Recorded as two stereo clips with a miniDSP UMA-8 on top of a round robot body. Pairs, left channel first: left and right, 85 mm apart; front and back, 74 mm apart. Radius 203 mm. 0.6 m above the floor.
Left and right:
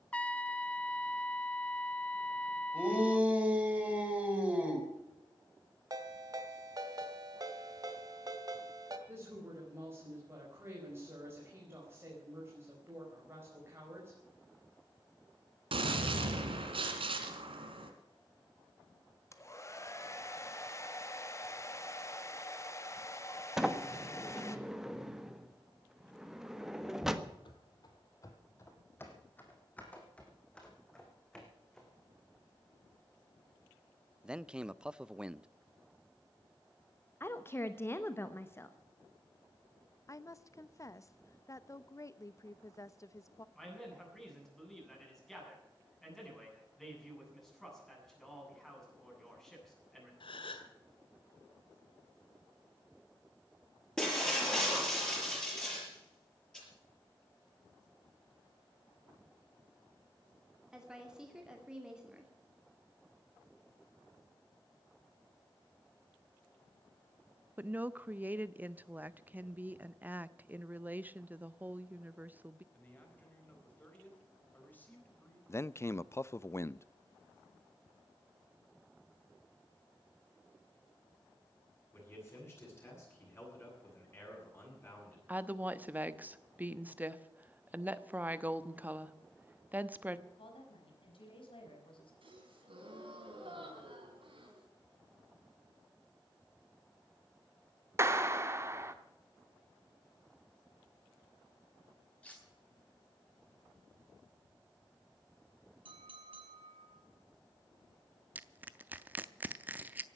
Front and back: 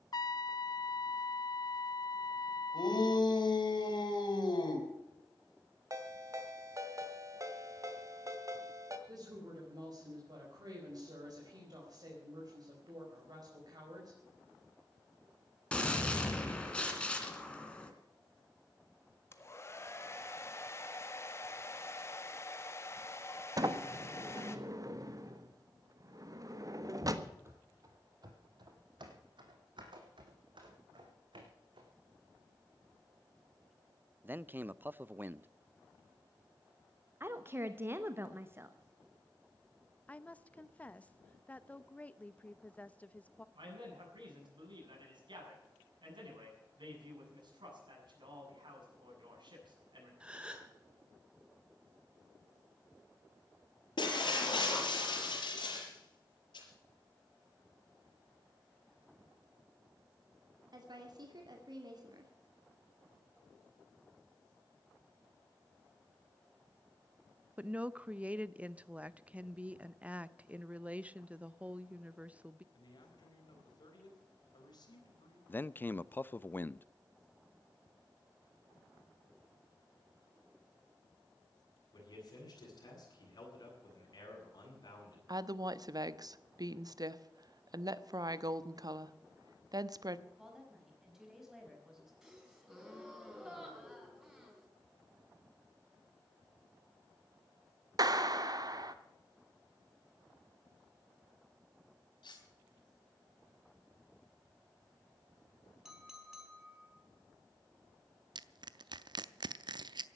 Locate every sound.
0.1 s a trumpet: 15° left, 0.7 m
2.7 s a shout: 15° right, 4.5 m
5.9 s a ringtone: 135° right, 2 m
9.1 s a woman speaking: 150° right, 4.5 m
15.7 s a gunshot: 75° right, 2 m
19.3 s a hair dryer: 45° left, 1.9 m
23.6 s a sliding door: 170° right, 1.7 m
27.4 s running footsteps: 125° left, 1.3 m; by 31.9 s 175° left, 3.5 m
34.2 s a man speaking: 155° right, 0.7 m
37.2 s a woman speaking: 140° left, 1.3 m
40.1 s a woman speaking: 60° left, 1.1 m
43.5 s a man speaking: 175° left, 8.5 m
50.2 s a gasp: 105° left, 1.9 m
54.0 s breaking glass: 10° left, 6 m
60.7 s a woman speaking: 170° right, 2.5 m
67.6 s a woman speaking: 130° right, 0.9 m
72.7 s a man speaking: 20° left, 5 m
75.5 s a man speaking: 50° left, 0.6 m
81.9 s a man speaking: 30° left, 8.5 m
85.3 s a woman speaking: 155° right, 1.1 m
90.3 s a woman speaking: 95° left, 5 m
92.2 s a gasp: 100° right, 5 m
98.0 s a clap: 145° right, 1.4 m
102.2 s cutlery clinking: 15° left, 4 m
105.8 s a clink: 100° right, 6.5 m
108.3 s crushing: 160° right, 0.6 m